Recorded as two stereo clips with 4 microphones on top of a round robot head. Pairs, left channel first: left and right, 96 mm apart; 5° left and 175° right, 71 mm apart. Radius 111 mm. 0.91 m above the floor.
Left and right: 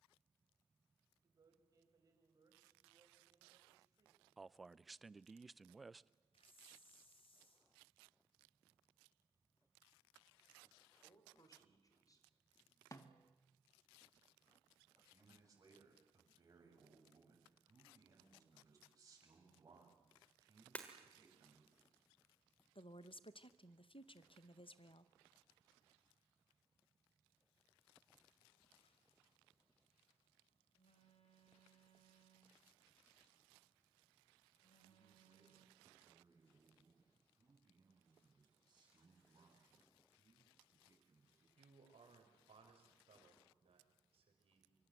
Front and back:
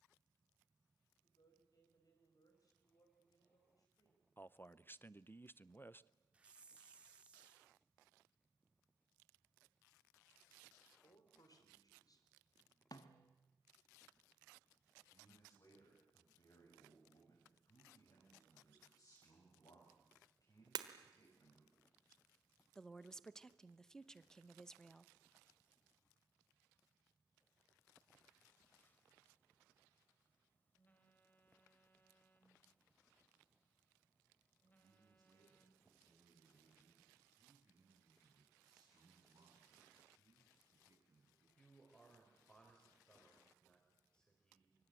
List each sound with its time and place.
1.2 s a woman speaking: 35° right, 5.5 m
4.4 s a man speaking: straight ahead, 0.7 m
6.3 s a hiss: 110° left, 3.5 m
11.0 s a man speaking: 35° left, 4 m
12.9 s a snare drum: 35° left, 1.4 m
15.0 s a man speaking: 35° right, 7.5 m
20.8 s breaking glass: 170° left, 1.2 m
22.8 s a woman speaking: 85° left, 0.9 m
28.4 s a phone buzzing: 70° left, 3.5 m
34.7 s a man speaking: 140° right, 8 m
41.6 s a man speaking: 75° right, 5 m